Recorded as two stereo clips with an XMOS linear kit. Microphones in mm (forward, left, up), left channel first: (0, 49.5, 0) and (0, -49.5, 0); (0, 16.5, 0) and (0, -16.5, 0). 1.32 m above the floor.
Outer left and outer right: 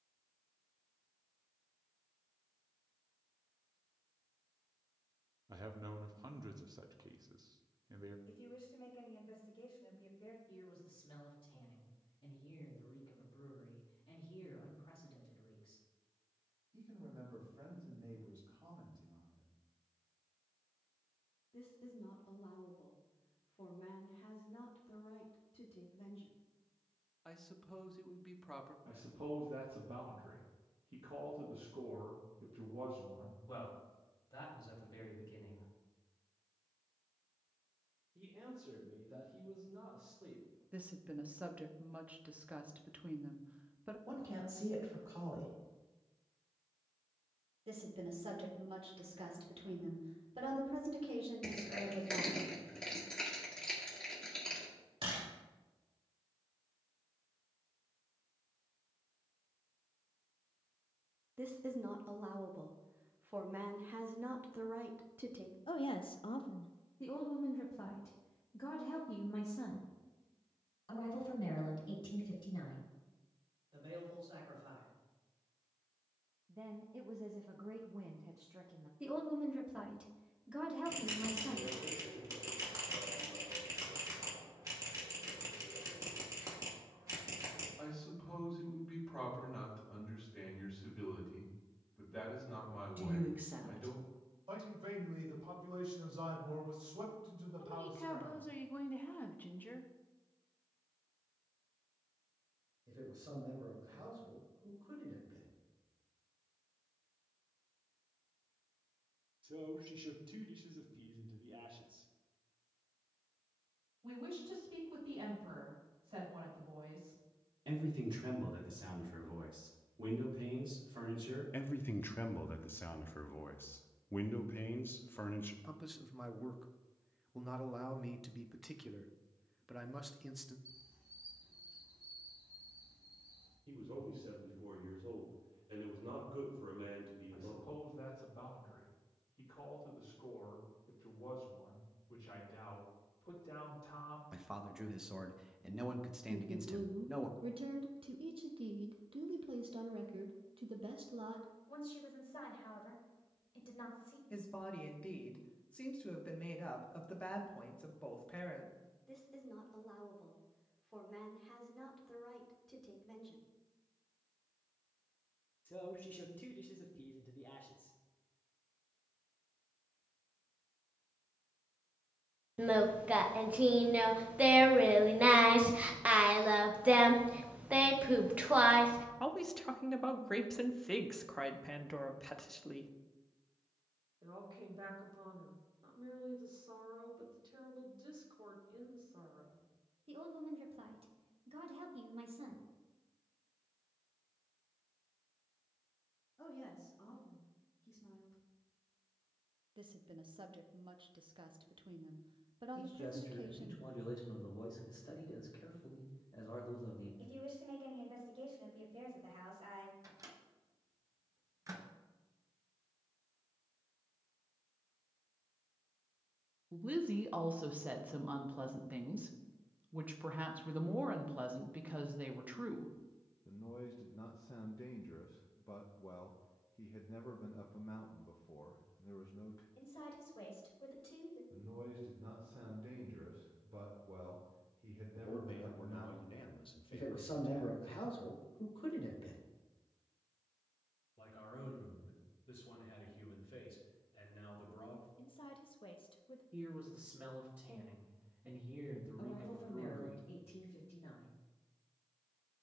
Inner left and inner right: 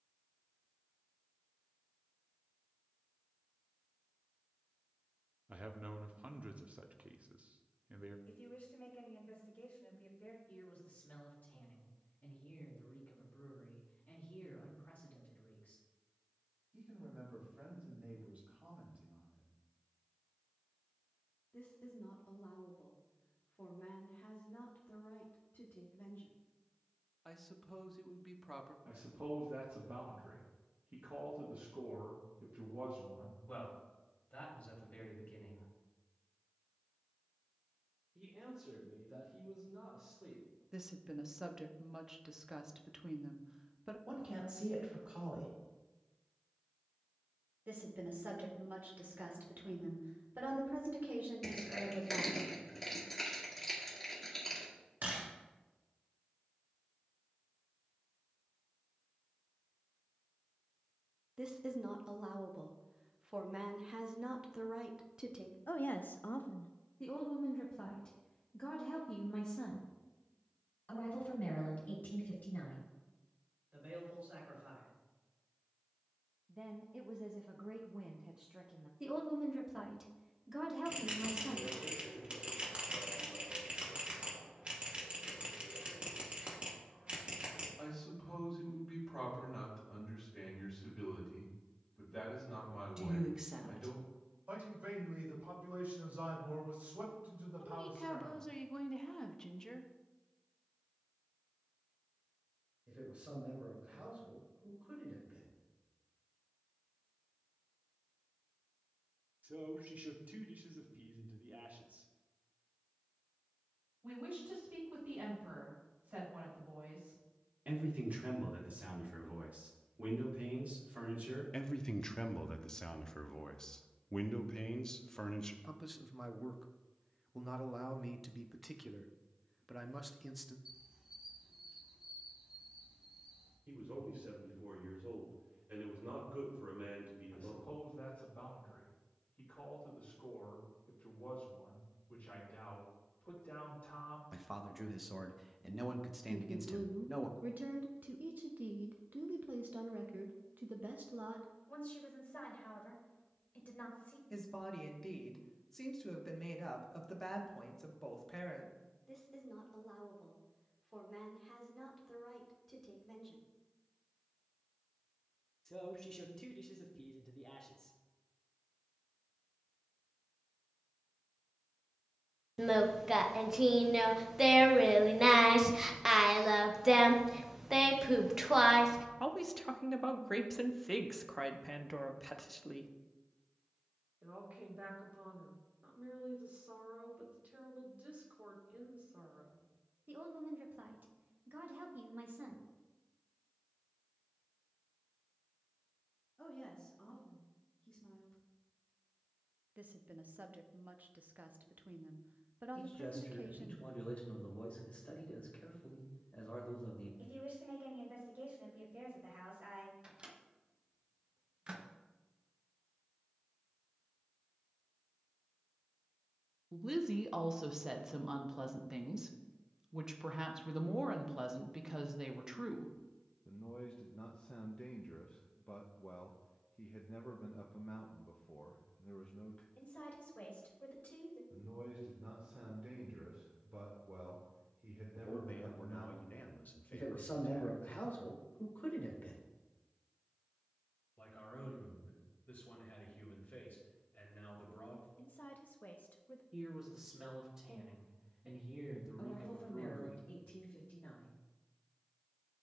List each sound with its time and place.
5.5 s a man speaking: 40° right (ahead or behind), 0.6 m
8.3 s a woman speaking: 60° left (ahead or behind), 2 m
10.5 s a man speaking: 60° left (ahead or behind), 2 m
16.7 s a man speaking: 60° right (ahead or behind), 3 m
21.5 s a woman speaking: 75° left (ahead or behind), 0.9 m
27.2 s a man speaking: centre (ahead or behind), 0.7 m
28.9 s a man speaking: 75° right (ahead or behind), 1.0 m
33.5 s a man speaking: 50° left (ahead or behind), 2.5 m
38.1 s a man speaking: 35° right (ahead or behind), 1.3 m
40.7 s a woman speaking: 15° right (ahead or behind), 0.6 m
44.1 s a woman speaking: 40° right (ahead or behind), 1.8 m
47.7 s a woman speaking: 75° right (ahead or behind), 1.4 m
51.4 s crushing: 5° left (ahead or behind), 1.7 m
55.0 s a camera shutter: 65° right (ahead or behind), 2 m
61.4 s a woman speaking: 20° right (ahead or behind), 0.6 m
65.7 s a woman speaking: 60° left (ahead or behind), 0.5 m
67.0 s a woman speaking: 30° left (ahead or behind), 0.7 m
70.9 s a woman speaking: 60° left (ahead or behind), 3 m
73.7 s a man speaking: 65° right (ahead or behind), 3 m
76.5 s a woman speaking: 35° right (ahead or behind), 0.6 m
79.0 s a woman speaking: 10° right (ahead or behind), 1.2 m
80.8 s a bell: 35° right (ahead or behind), 1.4 m
87.8 s a man speaking: 5° left (ahead or behind), 1.7 m
93.0 s a woman speaking: 20° right (ahead or behind), 1.0 m
94.5 s a man speaking: 65° right (ahead or behind), 2.5 m
97.6 s a woman speaking: 15° left (ahead or behind), 0.6 m
102.9 s a man speaking: 50° right (ahead or behind), 3 m
109.4 s a man speaking: 60° right (ahead or behind), 1.0 m
114.0 s a woman speaking: 75° right (ahead or behind), 3 m
117.7 s a man speaking: 55° right (ahead or behind), 1.8 m
121.5 s a man speaking: 20° left (ahead or behind), 0.5 m
125.6 s a man speaking: 5° right (ahead or behind), 0.5 m
130.7 s a squeak: 35° right (ahead or behind), 1.9 m
133.7 s a man speaking: 75° right (ahead or behind), 3 m
137.3 s a man speaking: 70° left (ahead or behind), 2.5 m
144.3 s a man speaking: 5° right (ahead or behind), 0.6 m
146.3 s a woman speaking: 65° right (ahead or behind), 0.5 m
151.7 s a woman speaking: 65° left (ahead or behind), 1.7 m
154.3 s a woman speaking: 15° left (ahead or behind), 1.0 m
159.1 s a woman speaking: centre (ahead or behind), 1.5 m
165.7 s a man speaking: 15° left (ahead or behind), 0.7 m
172.6 s singing: 15° right (ahead or behind), 0.6 m
179.2 s a woman speaking: centre (ahead or behind), 0.5 m
184.2 s a woman speaking: 50° right (ahead or behind), 1.5 m
190.1 s a woman speaking: 80° right, 0.9 m
196.4 s a woman speaking: 30° left (ahead or behind), 1.1 m
199.8 s a woman speaking: 55° right (ahead or behind), 0.5 m
202.8 s a man speaking: 45° left (ahead or behind), 1.8 m
207.2 s a woman speaking: 65° right (ahead or behind), 2.5 m
210.0 s a microwave: 35° right (ahead or behind), 0.7 m
216.7 s a woman speaking: 15° right (ahead or behind), 0.7 m
223.4 s a man speaking: 35° left (ahead or behind), 0.5 m
229.8 s a woman speaking: 70° left (ahead or behind), 2.5 m
231.5 s a man speaking: 60° right (ahead or behind), 1.0 m
235.2 s a man speaking: 60° left (ahead or behind), 0.7 m
236.9 s a man speaking: 65° left (ahead or behind), 1.4 m
241.2 s a man speaking: 75° left (ahead or behind), 2 m
245.2 s a woman speaking: 60° left (ahead or behind), 0.8 m
246.5 s a man speaking: 20° right (ahead or behind), 1.1 m
249.2 s a woman speaking: 75° left (ahead or behind), 1.1 m